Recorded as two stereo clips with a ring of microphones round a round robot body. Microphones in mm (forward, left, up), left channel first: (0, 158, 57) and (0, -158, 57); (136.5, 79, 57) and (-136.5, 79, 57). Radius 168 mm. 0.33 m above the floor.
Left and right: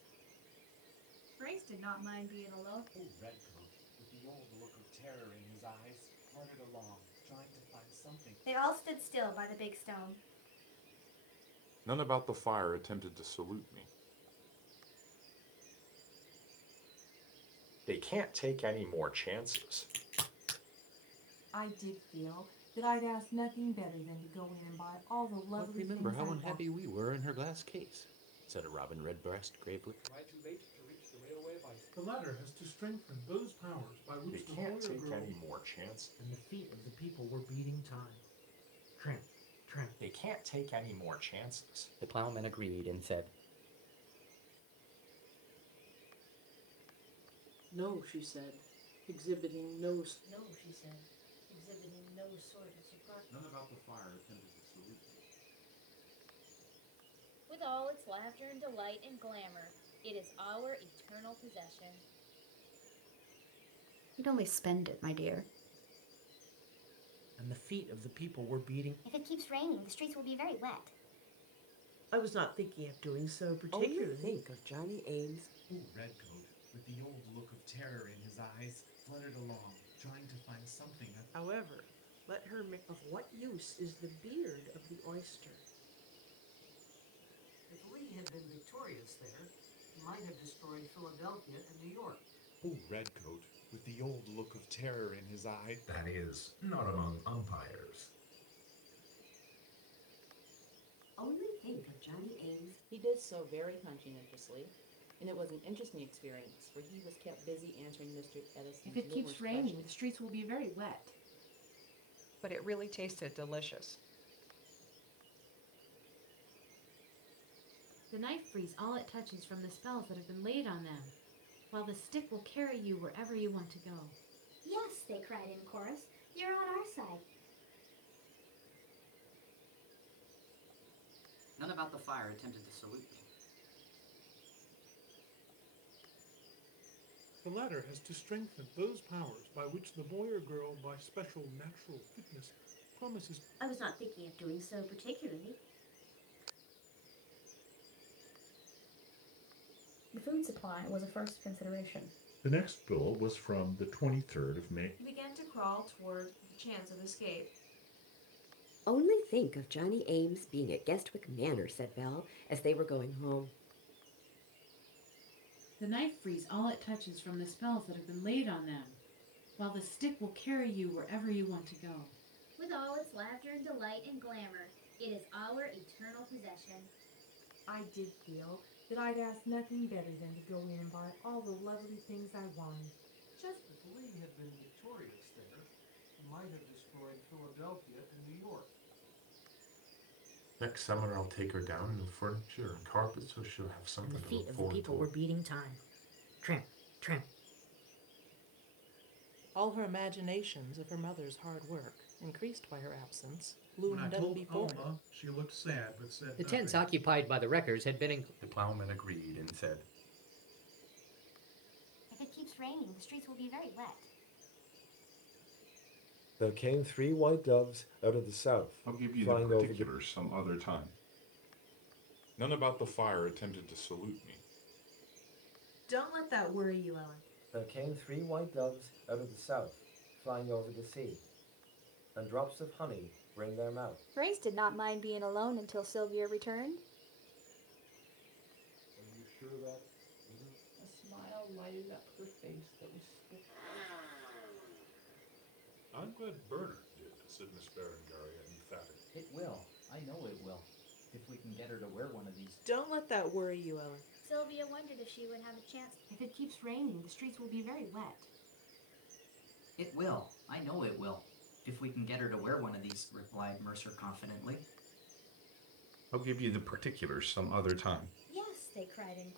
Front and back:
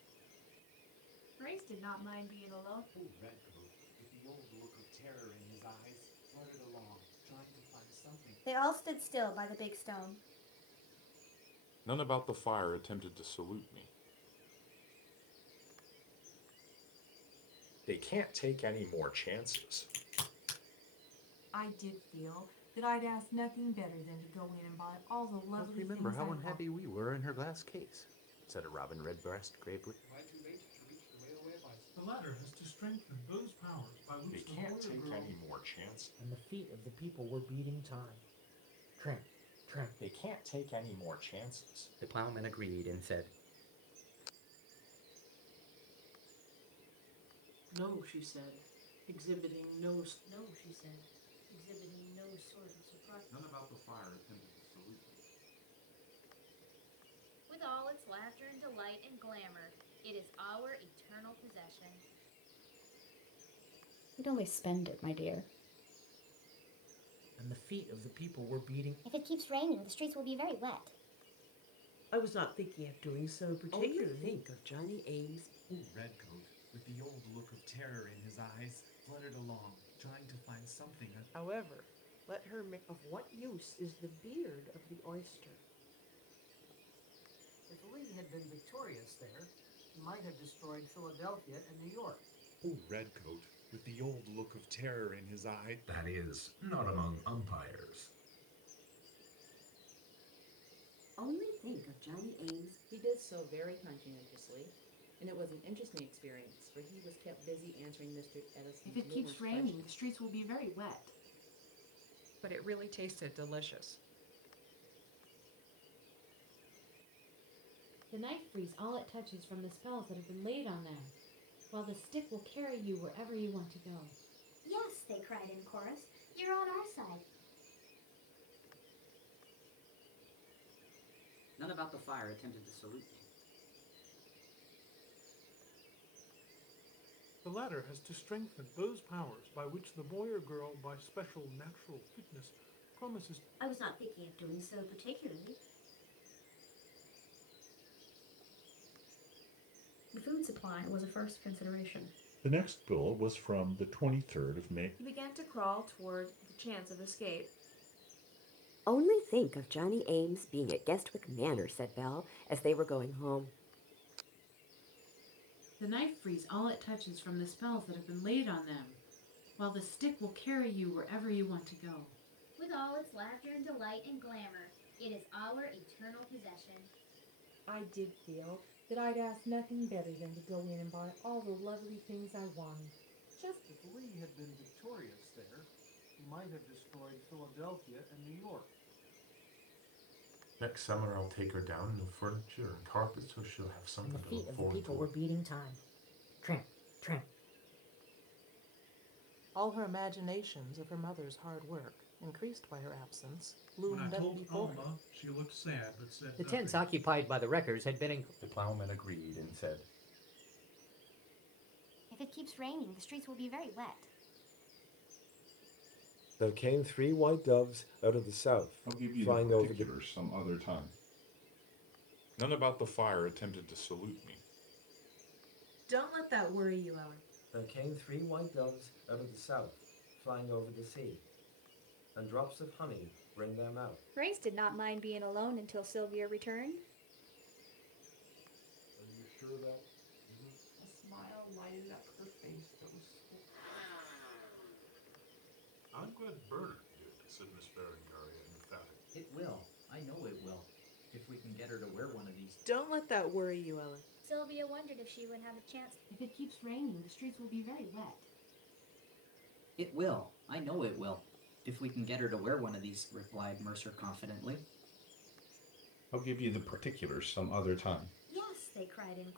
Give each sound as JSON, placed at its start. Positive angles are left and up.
{"t": 1.4, "sound": "a woman speaking", "azimuth_deg": -50, "distance_m": 5.0}
{"t": 2.9, "sound": "a man speaking", "azimuth_deg": 5, "distance_m": 8.5}
{"t": 8.5, "sound": "a woman speaking", "azimuth_deg": 75, "distance_m": 2.5}
{"t": 11.9, "sound": "a man speaking", "azimuth_deg": -35, "distance_m": 1.0}
{"t": 17.9, "sound": "a man speaking", "azimuth_deg": -5, "distance_m": 1.6}
{"t": 19.5, "sound": "a crack", "azimuth_deg": 5, "distance_m": 7.0}
{"t": 21.5, "sound": "a woman speaking", "azimuth_deg": 10, "distance_m": 3.0}
{"t": 25.6, "sound": "a man speaking", "azimuth_deg": -60, "distance_m": 0.9}
{"t": 30.0, "sound": "a man speaking", "azimuth_deg": 5, "distance_m": 7.5}
{"t": 32.0, "sound": "a man speaking", "azimuth_deg": -5, "distance_m": 5.5}
{"t": 34.3, "sound": "a man speaking", "azimuth_deg": -10, "distance_m": 3.5}
{"t": 36.2, "sound": "a man speaking", "azimuth_deg": 110, "distance_m": 1.7}
{"t": 40.0, "sound": "a man speaking", "azimuth_deg": -75, "distance_m": 2.0}
{"t": 42.0, "sound": "a man speaking", "azimuth_deg": -155, "distance_m": 1.4}
{"t": 47.7, "sound": "a woman speaking", "azimuth_deg": -165, "distance_m": 3.5}
{"t": 50.2, "sound": "a woman speaking", "azimuth_deg": 10, "distance_m": 7.0}
{"t": 53.3, "sound": "a man speaking", "azimuth_deg": 35, "distance_m": 3.5}
{"t": 57.5, "sound": "a woman speaking", "azimuth_deg": -160, "distance_m": 1.8}
{"t": 64.2, "sound": "a woman speaking", "azimuth_deg": -65, "distance_m": 1.3}
{"t": 67.4, "sound": "a man speaking", "azimuth_deg": -140, "distance_m": 1.8}
{"t": 69.0, "sound": "a woman speaking", "azimuth_deg": 110, "distance_m": 1.8}
{"t": 72.1, "sound": "a woman speaking", "azimuth_deg": -45, "distance_m": 1.4}
{"t": 73.7, "sound": "a woman speaking", "azimuth_deg": -15, "distance_m": 1.4}
{"t": 75.7, "sound": "a man speaking", "azimuth_deg": 40, "distance_m": 3.0}
{"t": 81.3, "sound": "a woman speaking", "azimuth_deg": -95, "distance_m": 1.0}
{"t": 82.9, "sound": "a woman speaking", "azimuth_deg": -80, "distance_m": 1.4}
{"t": 87.7, "sound": "a man speaking", "azimuth_deg": 75, "distance_m": 4.0}
{"t": 92.6, "sound": "a man speaking", "azimuth_deg": 145, "distance_m": 1.3}
{"t": 95.9, "sound": "a man speaking", "azimuth_deg": 140, "distance_m": 3.5}
{"t": 101.2, "sound": "a woman speaking", "azimuth_deg": 100, "distance_m": 5.0}
{"t": 102.9, "sound": "a woman speaking", "azimuth_deg": -145, "distance_m": 1.7}
{"t": 108.8, "sound": "a woman speaking", "azimuth_deg": -30, "distance_m": 4.0}
{"t": 112.4, "sound": "a woman speaking", "azimuth_deg": 175, "distance_m": 1.4}
{"t": 118.1, "sound": "a woman speaking", "azimuth_deg": -115, "distance_m": 1.4}
{"t": 124.7, "sound": "a woman speaking", "azimuth_deg": -30, "distance_m": 7.0}
{"t": 131.6, "sound": "a man speaking", "azimuth_deg": -55, "distance_m": 4.0}
{"t": 137.4, "sound": "a man speaking", "azimuth_deg": -75, "distance_m": 1.5}
{"t": 143.6, "sound": "a woman speaking", "azimuth_deg": 0, "distance_m": 6.0}
{"t": 150.1, "sound": "a woman speaking", "azimuth_deg": 15, "distance_m": 2.5}
{"t": 152.4, "sound": "a man speaking", "azimuth_deg": 130, "distance_m": 1.3}
{"t": 155.0, "sound": "a woman speaking", "azimuth_deg": 85, "distance_m": 4.0}
{"t": 158.9, "sound": "a woman speaking", "azimuth_deg": 75, "distance_m": 0.9}
{"t": 165.8, "sound": "a woman speaking", "azimuth_deg": 25, "distance_m": 4.5}
{"t": 172.6, "sound": "a woman speaking", "azimuth_deg": -45, "distance_m": 6.5}
{"t": 177.7, "sound": "a woman speaking", "azimuth_deg": 120, "distance_m": 1.8}
{"t": 183.7, "sound": "a man speaking", "azimuth_deg": 80, "distance_m": 2.5}
{"t": 190.6, "sound": "a man speaking", "azimuth_deg": -140, "distance_m": 3.0}
{"t": 194.0, "sound": "a man speaking", "azimuth_deg": -70, "distance_m": 1.1}
{"t": 199.6, "sound": "a woman speaking", "azimuth_deg": -120, "distance_m": 1.1}
{"t": 203.9, "sound": "a man speaking", "azimuth_deg": -45, "distance_m": 7.0}
{"t": 206.4, "sound": "a man speaking", "azimuth_deg": -105, "distance_m": 1.2}
{"t": 208.4, "sound": "a man speaking", "azimuth_deg": -70, "distance_m": 2.5}
{"t": 212.1, "sound": "a woman speaking", "azimuth_deg": 90, "distance_m": 2.5}
{"t": 216.4, "sound": "a man speaking", "azimuth_deg": 40, "distance_m": 1.2}
{"t": 218.8, "sound": "a man speaking", "azimuth_deg": -115, "distance_m": 2.5}
{"t": 222.4, "sound": "a man speaking", "azimuth_deg": 40, "distance_m": 1.7}
{"t": 225.9, "sound": "a woman speaking", "azimuth_deg": 135, "distance_m": 3.0}
{"t": 227.5, "sound": "a man speaking", "azimuth_deg": -5, "distance_m": 2.5}
{"t": 234.2, "sound": "a woman speaking", "azimuth_deg": -155, "distance_m": 1.2}
{"t": 239.0, "sound": "a man speaking", "azimuth_deg": -15, "distance_m": 7.0}
{"t": 240.8, "sound": "a woman speaking", "azimuth_deg": -20, "distance_m": 7.0}
{"t": 243.5, "sound": "a blender", "azimuth_deg": 5, "distance_m": 7.5}
{"t": 245.9, "sound": "a man speaking", "azimuth_deg": -160, "distance_m": 3.5}
{"t": 249.1, "sound": "a man speaking", "azimuth_deg": 15, "distance_m": 2.5}
{"t": 252.7, "sound": "a woman speaking", "azimuth_deg": 40, "distance_m": 1.1}
{"t": 254.2, "sound": "a woman speaking", "azimuth_deg": 135, "distance_m": 2.0}
{"t": 256.1, "sound": "a woman speaking", "azimuth_deg": -70, "distance_m": 3.5}
{"t": 259.8, "sound": "a man speaking", "azimuth_deg": 110, "distance_m": 4.0}
{"t": 266.1, "sound": "a man speaking", "azimuth_deg": -60, "distance_m": 1.7}
{"t": 268.3, "sound": "a woman speaking", "azimuth_deg": 25, "distance_m": 2.0}